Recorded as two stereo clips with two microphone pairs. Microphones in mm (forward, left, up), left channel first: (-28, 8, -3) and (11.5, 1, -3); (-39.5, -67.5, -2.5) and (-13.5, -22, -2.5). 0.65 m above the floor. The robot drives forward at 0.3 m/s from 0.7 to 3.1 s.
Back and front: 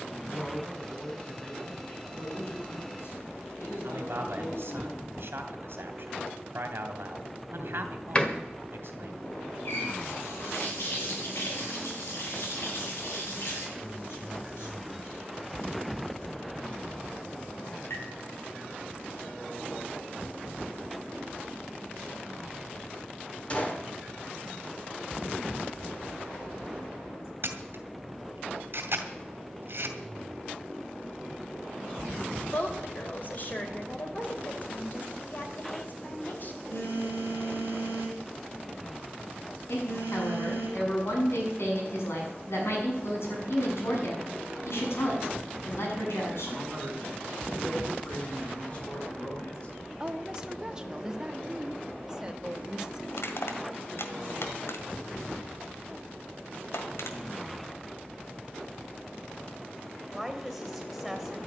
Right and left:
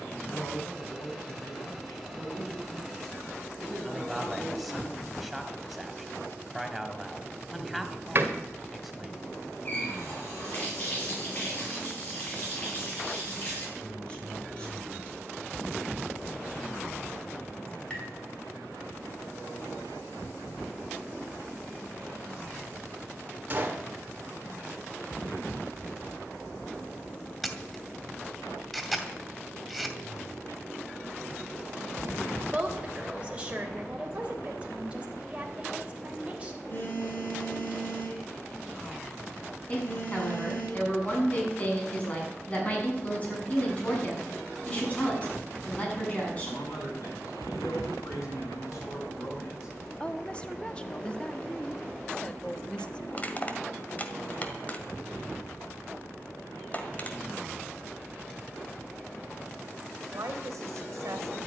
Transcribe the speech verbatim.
Baba and his son, shocked at this action, cried out aloud, "Unhappy one!" exclaimed. Both the girls assured her that it wasn't their time just to be at the next plantation. If, however, there were one big thing in his life that might influence her feeling toward him, he should tell it and let her judge. "Oh, Mister Reginald, is that you?" said old Missus Why is this a success?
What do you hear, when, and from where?
0.3 s a man speaking: 125° right, 5 m; by 2.0 s 130° right, 5.5 m
2.1 s a man speaking: 150° left, 4.5 m; by 4.8 s 155° left, 5 m
3.8 s a man speaking: 35° right, 2.5 m
8.2 s a door slam: 105° left, 1.7 m
9.7 s a running tap: 175° right, 8.5 m
13.8 s a man speaking: 170° left, 8.5 m
17.9 s tapping: 170° left, 6.5 m
23.5 s a gunshot: 115° left, 2.5 m
27.4 s a camera shutter: 35° right, 2 m
32.5 s a woman speaking: 130° left, 3 m
36.7 s a phone buzzing: 170° right, 5.5 m
39.7 s a woman speaking: straight behind, 6.5 m
46.5 s a man speaking: 135° right, 7 m
50.0 s a woman speaking: 70° right, 1.2 m
53.1 s crushing: straight behind, 1.6 m
60.1 s a woman speaking: 80° left, 3.5 m